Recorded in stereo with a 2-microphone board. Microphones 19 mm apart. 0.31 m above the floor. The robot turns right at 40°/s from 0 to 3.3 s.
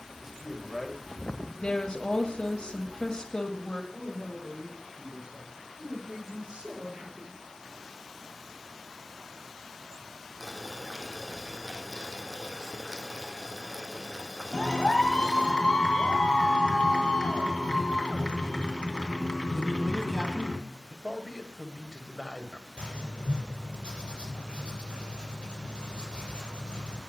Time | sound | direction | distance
0.2 | a man speaking | 20° right (ahead or behind) | 1.7 m
1.6 | a woman speaking | 55° left | 1.3 m
3.9 | a man speaking | 70° right (ahead or behind) | 5.5 m
10.4 | boiling | 15° right (ahead or behind) | 2 m
14.5 | a clap | 45° left (ahead or behind) | 3 m
19.6 | a man speaking | 20° right (ahead or behind) | 1.6 m
21.0 | a man speaking | 35° right (ahead or behind) | 1.5 m
22.8 | writing | 55° left (ahead or behind) | 6.5 m